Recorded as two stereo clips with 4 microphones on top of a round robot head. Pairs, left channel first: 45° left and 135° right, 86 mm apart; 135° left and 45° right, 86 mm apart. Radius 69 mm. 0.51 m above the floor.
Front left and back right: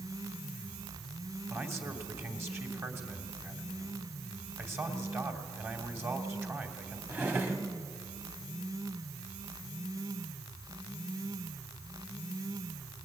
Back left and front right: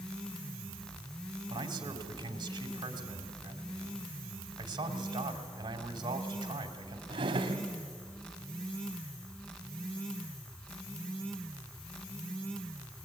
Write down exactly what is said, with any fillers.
When I served the king's chief herdsman, I saw his daughter, and I am resolved to try if I can.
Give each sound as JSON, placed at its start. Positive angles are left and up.
{"t": 1.5, "sound": "a man speaking", "azimuth_deg": -75, "distance_m": 3.0}
{"t": 7.1, "sound": "a drawer", "azimuth_deg": -70, "distance_m": 1.9}